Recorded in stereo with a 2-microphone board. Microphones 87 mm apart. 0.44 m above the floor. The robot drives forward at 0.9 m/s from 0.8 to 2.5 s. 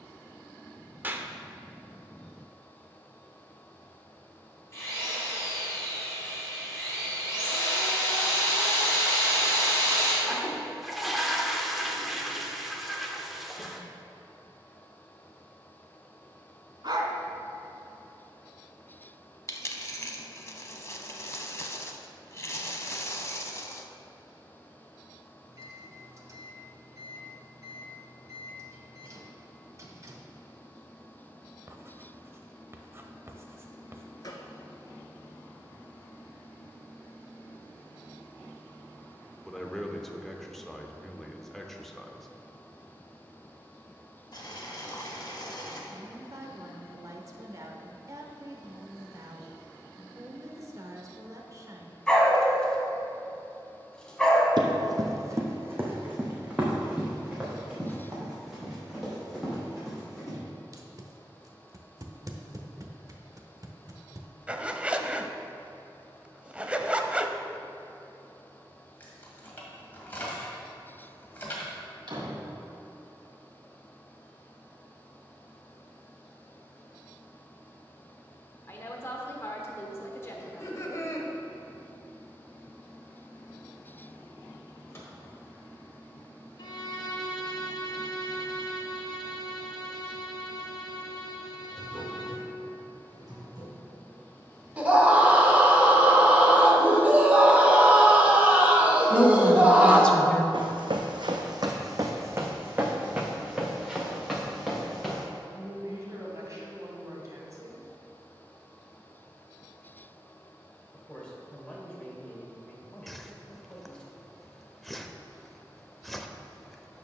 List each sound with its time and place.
1.0 s a clap: 25° right (ahead or behind), 0.6 m; by 1.3 s 30° right (ahead or behind), 0.5 m
4.7 s a drill: 30° left (ahead or behind), 3 m
10.3 s a toilet flushing: centre (ahead or behind), 0.9 m
16.8 s a dog barking: 55° right (ahead or behind), 1.1 m
19.5 s a dropped coin: 35° left (ahead or behind), 0.7 m
25.4 s a microwave: 40° right (ahead or behind), 1.1 m
31.7 s writing: 30° right (ahead or behind), 0.7 m
34.2 s a gunshot: 50° left (ahead or behind), 1.1 m
39.5 s a man speaking: 5° left (ahead or behind), 0.7 m
44.3 s boiling: 50° left (ahead or behind), 2 m
45.9 s a woman speaking: 45° right (ahead or behind), 1.1 m
52.1 s a dog barking: 10° left (ahead or behind), 1.3 m
54.6 s running footsteps: 60° right (ahead or behind), 1.2 m; by 60.4 s centre (ahead or behind), 6 m
60.7 s tape being pulled: 45° right (ahead or behind), 0.9 m
64.5 s a zipper: 15° right (ahead or behind), 0.5 m
69.0 s keys jangling: 20° left (ahead or behind), 1.7 m
72.1 s a door slam: 60° right (ahead or behind), 2.5 m
78.7 s a woman speaking: 30° left (ahead or behind), 1.2 m
80.4 s laughter: 35° left (ahead or behind), 1.8 m
84.9 s a microwave: 30° left (ahead or behind), 1.5 m
86.6 s a violin: 60° left (ahead or behind), 0.9 m
91.7 s a drawer: 50° right (ahead or behind), 3 m
94.8 s a scream: 20° right (ahead or behind), 1.5 m
99.1 s a woman speaking: 10° left (ahead or behind), 1.0 m
100.5 s running footsteps: 70° right (ahead or behind), 1.2 m; by 105.3 s 5° left (ahead or behind), 2.5 m
105.5 s a woman speaking: 40° right (ahead or behind), 2.5 m
110.9 s a man speaking: 10° left (ahead or behind), 1.9 m
113.1 s a whoosh: centre (ahead or behind), 0.6 m